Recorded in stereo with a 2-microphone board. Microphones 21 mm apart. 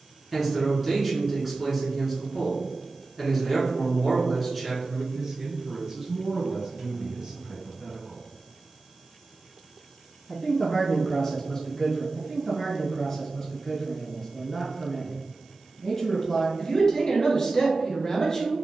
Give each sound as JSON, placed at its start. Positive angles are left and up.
{"t": 0.3, "sound": "a man speaking", "side_deg": -10, "distance_m": 1.3}
{"t": 5.1, "sound": "a man speaking", "side_deg": -20, "distance_m": 1.5}
{"t": 10.3, "sound": "a man speaking", "side_deg": 20, "distance_m": 1.1}
{"t": 12.2, "sound": "a man speaking", "side_deg": 5, "distance_m": 1.5}
{"t": 16.6, "sound": "a man speaking", "side_deg": 25, "distance_m": 1.4}